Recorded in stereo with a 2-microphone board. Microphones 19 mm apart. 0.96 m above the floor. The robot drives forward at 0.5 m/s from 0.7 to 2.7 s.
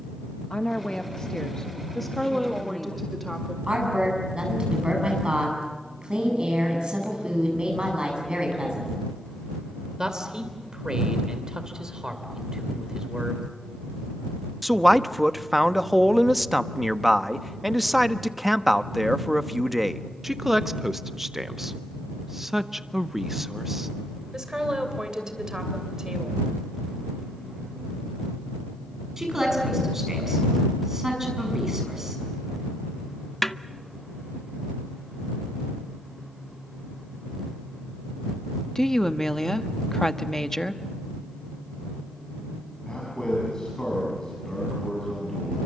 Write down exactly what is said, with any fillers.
On our way up the stairs, Miss Carlyle pointed to the top of Art burnt, nothing to divert my thought. Clean air and simple food made my life very pleasant. Thus he prayed and touched his harp in tune with his word. So Whitefoot found a hole in a stump nearby and decided to camp out there for a few days. She collects postage stamps. Such a resource. Miss Carlyle pointed to the top of the table. She collects postage stamps. Such a resource. Do you, Amelia? Cried the Major. Halfway up the stars, dark horizontal.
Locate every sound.
0.5 s a woman speaking: 45° left (ahead or behind), 1.1 m; by 3.0 s 25° left (ahead or behind), 1.9 m
1.9 s a woman speaking: 5° left (ahead or behind), 1.4 m
3.7 s a woman speaking: 55° right (ahead or behind), 9 m
10.0 s a man speaking: 35° right (ahead or behind), 3 m
14.6 s a man speaking: 5° right (ahead or behind), 0.9 m
20.2 s a man speaking: 20° right (ahead or behind), 0.7 m
24.3 s a woman speaking: 35° right (ahead or behind), 3.5 m
29.2 s a man speaking: 20° right (ahead or behind), 7 m
33.4 s a snare drum: 10° left (ahead or behind), 0.6 m
38.8 s a woman speaking: 25° left (ahead or behind), 1.1 m
42.9 s a man speaking: 35° left (ahead or behind), 7 m